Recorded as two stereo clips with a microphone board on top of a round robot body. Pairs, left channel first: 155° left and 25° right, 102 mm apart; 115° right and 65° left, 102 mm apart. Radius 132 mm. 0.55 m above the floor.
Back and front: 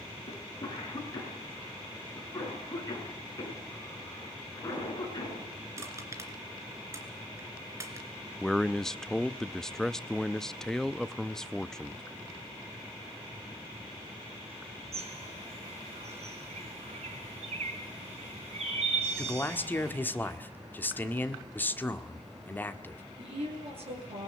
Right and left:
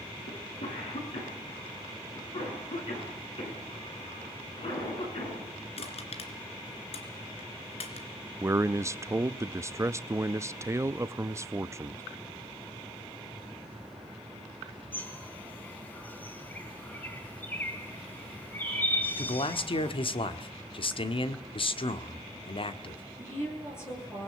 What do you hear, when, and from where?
0.3 s a cough: 145° right, 8 m
5.8 s crushing: 85° right, 2.5 m
8.4 s a man speaking: 80° left, 0.7 m
14.9 s a bird: 40° right, 3.5 m
19.2 s a man speaking: 130° right, 1.5 m
23.2 s a woman speaking: 45° right, 9.5 m